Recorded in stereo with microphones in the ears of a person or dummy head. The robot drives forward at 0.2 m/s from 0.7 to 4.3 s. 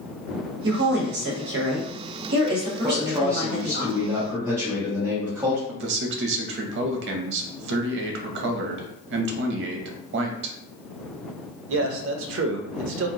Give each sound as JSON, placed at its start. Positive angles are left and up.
{"t": 0.6, "sound": "a woman speaking", "side_deg": -75, "distance_m": 1.0}
{"t": 2.8, "sound": "a man speaking", "side_deg": -15, "distance_m": 0.5}
{"t": 5.7, "sound": "a man speaking", "side_deg": -70, "distance_m": 0.6}
{"t": 11.7, "sound": "a man speaking", "side_deg": -85, "distance_m": 0.6}